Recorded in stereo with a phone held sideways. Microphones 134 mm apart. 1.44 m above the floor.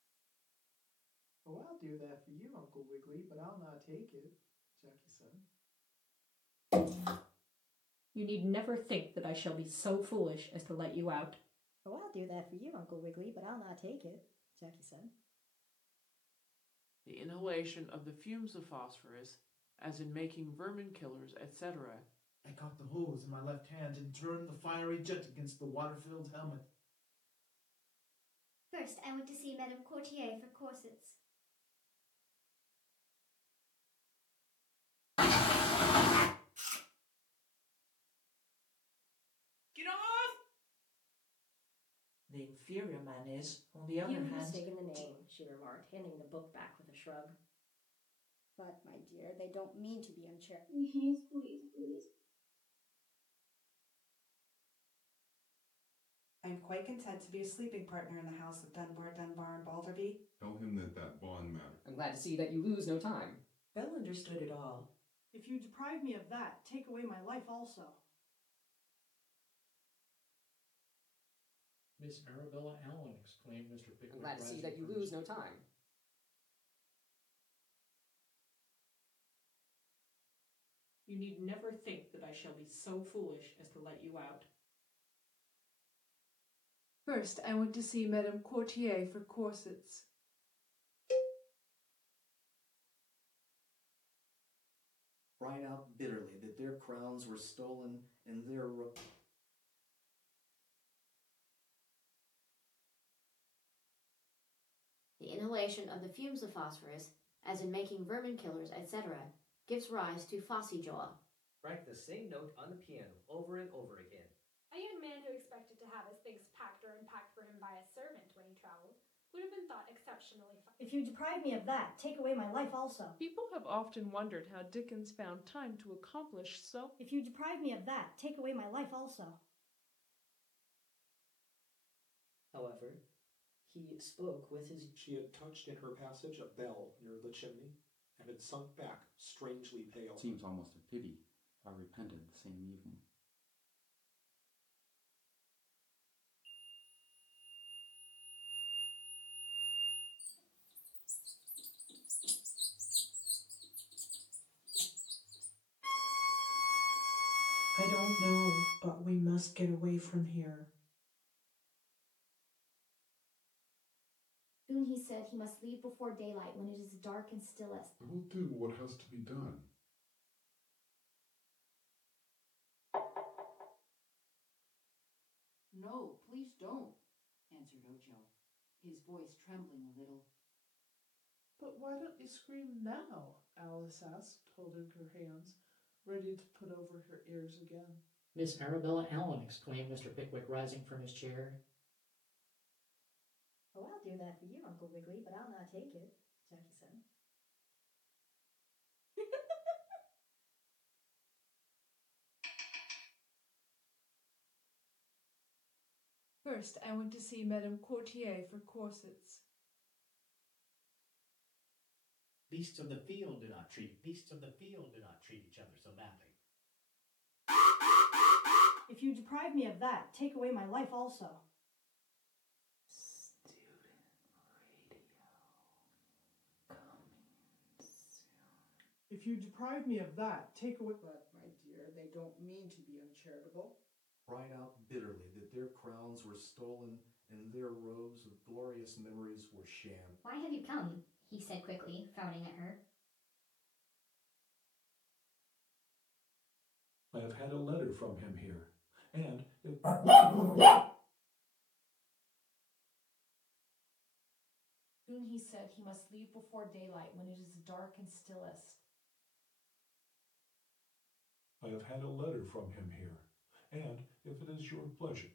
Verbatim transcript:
"Oh, I'll do that for you, Uncle Wiggily, but I'll not take it," Jackie said. "You need never think that I shall be so foolish as to let you out." "Oh, I'll do that for you, Uncle Wiggily, but I'll not take it," Jackie said. The inhalation of the fumes of phosphorus, as in making vermin killers, et cetera. I caught the hose in my left hand and turned the fiery jet against the water-filled helmet. First, I went to see Madame Courtier for corsets. Get off! The inferior man is, on the other hand... You've mistaken the name, she remarked, handing the book back with a shrug. But, my dear, they don't mean to be uncharitable. Yes, please, please. I am quite content to be a sleeping partner in the house of Dunbar, Dunbar, and Balderby. Tell him that that bond matter. I'm glad to see that you lose no time. Belle understood it all. If you deprive me of that, take away my life also. Miss Arabella Allen, exclaimed Mister Pickwick. I'm glad to see that you lose no time. You need never think that I shall be so foolish as to let you out. First, I went to see Madame Courtier for corsets. Cried out bitterly that their crowns were stolen and their... The inhalation of the fumes of phosphorus, as in making vermin killers, et cetera, gives rise to phossy jaw. Strike the same note on the piano over and over again. A young man who expected to have his things packed or unpacked for him by a servant when he traveled would have been thought exceptionally fine. If you deprive me of that, take away my life also. People have often wondered how Dickens found time to accomplish so. If you deprive me of that, take away my life also. However, he spoke with his... She had touched in her passage a bell near the chimney, and had sunk back, strangely pale. It seems almost a pity. I repented the same evening. I don't know, but we must get away from here. Soon he said he must leave before daylight when it is dark and stillest. I will do what has to be done. No, please don't, answered Ocho, his voice trembling a little. But why don't you scream now? Alice asked, holding her hands, ready to put over her ears again. Miss Arabella Allen, exclaimed Mister Pickwick, rising from his chair. Oh, I'll do that for you, Uncle Wiggily, but I'll not take it, Jackie said. First, I went to see Madame Courtier for corsets. Beasts of the field do not treat, beasts of the field do not treat each other so badly. If you deprive me of that, take away my life also. Student radio coming soon. If you deprive me of that, take away... But, my dear, they don't mean to be uncharitable. Cried out bitterly that their crowns were stolen and their robes of glorious memories were sham. Why have you come? He said quickly, frowning at her. I have had a letter from him here, and if... Soon he said he must leave before daylight when it is dark and stillest. I have had a letter from him here, and if it is your pleasure...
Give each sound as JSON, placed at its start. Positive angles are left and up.
{"t": 1.4, "sound": "a man speaking", "side_deg": -65, "distance_m": 1.4}
{"t": 6.7, "sound": "dripping", "side_deg": -55, "distance_m": 1.8}
{"t": 8.2, "sound": "a woman speaking", "side_deg": -35, "distance_m": 0.6}
{"t": 11.8, "sound": "a man speaking", "side_deg": -50, "distance_m": 0.6}
{"t": 17.1, "sound": "a woman speaking", "side_deg": 5, "distance_m": 0.7}
{"t": 22.4, "sound": "a man speaking", "side_deg": 80, "distance_m": 2.5}
{"t": 28.7, "sound": "a woman speaking", "side_deg": -75, "distance_m": 1.1}
{"t": 35.2, "sound": "a sliding door", "side_deg": 40, "distance_m": 1.0}
{"t": 36.6, "sound": "chewing", "side_deg": -70, "distance_m": 0.7}
{"t": 39.8, "sound": "a shout", "side_deg": -75, "distance_m": 1.2}
{"t": 42.3, "sound": "a woman speaking", "side_deg": -20, "distance_m": 0.9}
{"t": 44.0, "sound": "a woman speaking", "side_deg": 80, "distance_m": 1.3}
{"t": 48.6, "sound": "a woman speaking", "side_deg": 45, "distance_m": 0.6}
{"t": 50.7, "sound": "a woman speaking", "side_deg": -65, "distance_m": 0.6}
{"t": 56.4, "sound": "a woman speaking", "side_deg": 55, "distance_m": 3.0}
{"t": 60.4, "sound": "a man speaking", "side_deg": 70, "distance_m": 2.0}
{"t": 61.9, "sound": "a man speaking", "side_deg": 30, "distance_m": 0.7}
{"t": 63.8, "sound": "a woman speaking", "side_deg": 35, "distance_m": 1.4}
{"t": 65.3, "sound": "a woman speaking", "side_deg": 70, "distance_m": 1.6}
{"t": 72.0, "sound": "a man speaking", "side_deg": 55, "distance_m": 2.5}
{"t": 74.1, "sound": "a man speaking", "side_deg": -30, "distance_m": 0.7}
{"t": 81.1, "sound": "a woman speaking", "side_deg": 55, "distance_m": 1.9}
{"t": 87.1, "sound": "a woman speaking", "side_deg": 30, "distance_m": 0.9}
{"t": 91.1, "sound": "a cowbell", "side_deg": 80, "distance_m": 0.6}
{"t": 95.4, "sound": "a man speaking", "side_deg": -75, "distance_m": 1.1}
{"t": 99.0, "sound": "a microwave", "side_deg": 80, "distance_m": 1.3}
{"t": 105.2, "sound": "a woman speaking", "side_deg": 30, "distance_m": 1.0}
{"t": 111.6, "sound": "a man speaking", "side_deg": -55, "distance_m": 1.6}
{"t": 114.7, "sound": "a woman speaking", "side_deg": -45, "distance_m": 1.4}
{"t": 120.8, "sound": "a woman speaking", "side_deg": 75, "distance_m": 2.0}
{"t": 123.2, "sound": "a woman speaking", "side_deg": -5, "distance_m": 0.5}
{"t": 127.0, "sound": "a woman speaking", "side_deg": -60, "distance_m": 0.5}
{"t": 132.5, "sound": "a man speaking", "side_deg": -80, "distance_m": 1.3}
{"t": 135.0, "sound": "a man speaking", "side_deg": -80, "distance_m": 1.2}
{"t": 140.2, "sound": "a man speaking", "side_deg": -40, "distance_m": 0.7}
{"t": 146.4, "sound": "an explosion", "side_deg": 70, "distance_m": 1.6}
{"t": 150.2, "sound": "a bird", "side_deg": 45, "distance_m": 2.5}
{"t": 155.8, "sound": "a violin", "side_deg": 10, "distance_m": 0.8}
{"t": 157.7, "sound": "a woman speaking", "side_deg": 60, "distance_m": 3.0}
{"t": 164.7, "sound": "a woman speaking", "side_deg": 60, "distance_m": 2.0}
{"t": 168.0, "sound": "a man speaking", "side_deg": -80, "distance_m": 1.3}
{"t": 172.9, "sound": "tapping", "side_deg": 10, "distance_m": 0.6}
{"t": 175.7, "sound": "a woman speaking", "side_deg": 70, "distance_m": 1.4}
{"t": 181.6, "sound": "a woman speaking", "side_deg": -65, "distance_m": 1.0}
{"t": 188.3, "sound": "a man speaking", "side_deg": -55, "distance_m": 0.9}
{"t": 193.7, "sound": "a man speaking", "side_deg": 55, "distance_m": 3.0}
{"t": 199.2, "sound": "a giggle", "side_deg": -55, "distance_m": 0.8}
{"t": 202.4, "sound": "tapping", "side_deg": 70, "distance_m": 2.5}
{"t": 206.4, "sound": "a woman speaking", "side_deg": 45, "distance_m": 0.8}
{"t": 212.5, "sound": "a man speaking", "side_deg": 45, "distance_m": 3.0}
{"t": 214.0, "sound": "a man speaking", "side_deg": -80, "distance_m": 1.9}
{"t": 217.5, "sound": "an alarm", "side_deg": 60, "distance_m": 2.5}
{"t": 218.9, "sound": "a woman speaking", "side_deg": 65, "distance_m": 2.0}
{"t": 222.9, "sound": "whispering", "side_deg": -30, "distance_m": 1.2}
{"t": 229.1, "sound": "a woman speaking", "side_deg": 60, "distance_m": 2.5}
{"t": 231.0, "sound": "a woman speaking", "side_deg": 65, "distance_m": 3.0}
{"t": 234.3, "sound": "a man speaking", "side_deg": -80, "distance_m": 2.0}
{"t": 240.2, "sound": "a woman speaking", "side_deg": 30, "distance_m": 1.4}
{"t": 247.1, "sound": "a man speaking", "side_deg": -35, "distance_m": 1.7}
{"t": 249.8, "sound": "a dog barking", "side_deg": 60, "distance_m": 2.0}
{"t": 255.1, "sound": "a woman speaking", "side_deg": 60, "distance_m": 2.5}
{"t": 261.6, "sound": "a man speaking", "side_deg": 75, "distance_m": 2.5}